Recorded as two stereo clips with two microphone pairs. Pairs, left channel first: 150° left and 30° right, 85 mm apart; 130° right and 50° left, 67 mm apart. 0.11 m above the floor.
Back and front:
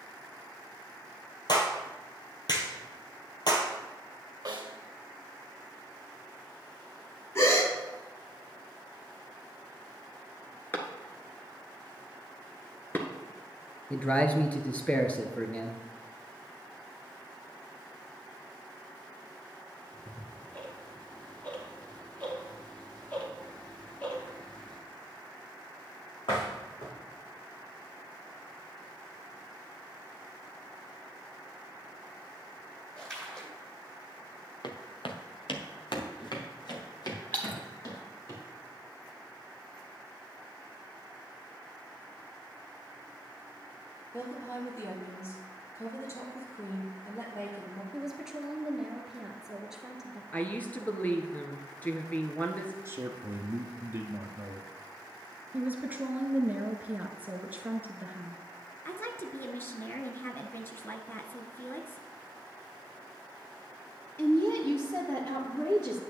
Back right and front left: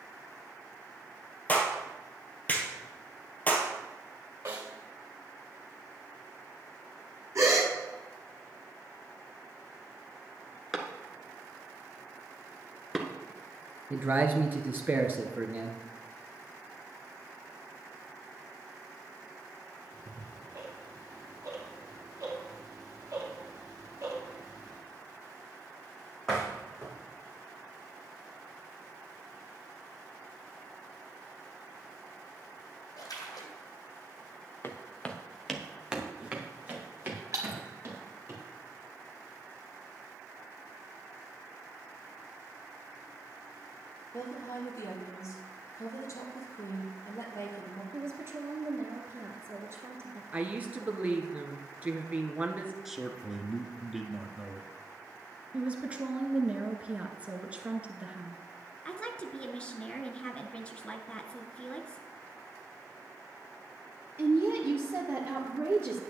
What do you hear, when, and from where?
1.5 s a clap: 165° left, 2.0 m
4.5 s a snare drum: 15° left, 2 m
7.3 s a gasp: 95° left, 4.5 m
10.7 s a clap: 125° left, 1.6 m
13.9 s a man speaking: 90° left, 1.4 m
19.9 s ticking: 85° left, 3 m
26.3 s a door slam: 150° left, 4.5 m
33.0 s a splash: 130° right, 2.5 m
34.6 s footsteps: 175° left, 1.5 m; by 38.3 s 105° left, 5 m
37.3 s a splash: 85° left, 2.5 m
44.1 s a woman speaking: 165° right, 3.5 m
47.9 s a woman speaking: 50° left, 1.5 m
50.3 s a woman speaking: 95° left, 1.4 m
52.9 s a man speaking: 30° right, 1.2 m
55.5 s a woman speaking: 10° left, 1.1 m
58.9 s a woman speaking: 175° left, 1.2 m
64.2 s a woman speaking: 95° left, 3 m